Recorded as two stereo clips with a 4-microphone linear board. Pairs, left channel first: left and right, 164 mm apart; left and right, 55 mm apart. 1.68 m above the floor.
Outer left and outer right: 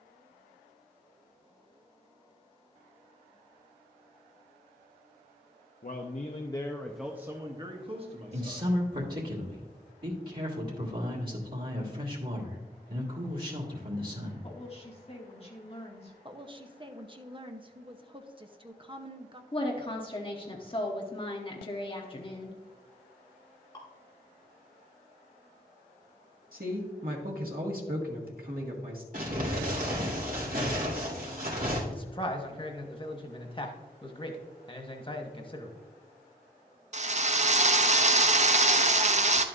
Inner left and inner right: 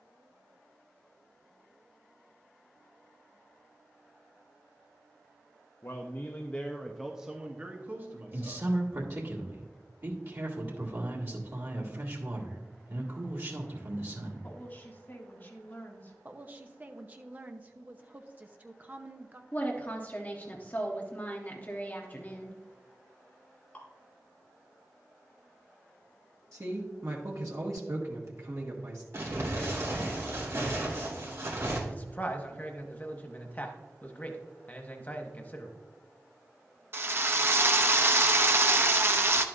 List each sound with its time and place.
5.8 s a man speaking: 60° left (ahead or behind), 0.8 m; by 8.7 s 45° right (ahead or behind), 1.4 m
8.3 s a man speaking: 65° right (ahead or behind), 2.0 m
14.4 s a woman speaking: 35° left (ahead or behind), 2.0 m
16.2 s a woman speaking: 30° right (ahead or behind), 0.8 m
19.5 s a woman speaking: 30° left (ahead or behind), 1.0 m
23.7 s dripping: 25° left (ahead or behind), 2.5 m
26.5 s a man speaking: 65° right (ahead or behind), 1.5 m
29.1 s crumpling: 60° right (ahead or behind), 3 m
31.9 s a man speaking: 30° left (ahead or behind), 1.1 m
36.9 s a drill: 45° right (ahead or behind), 0.6 m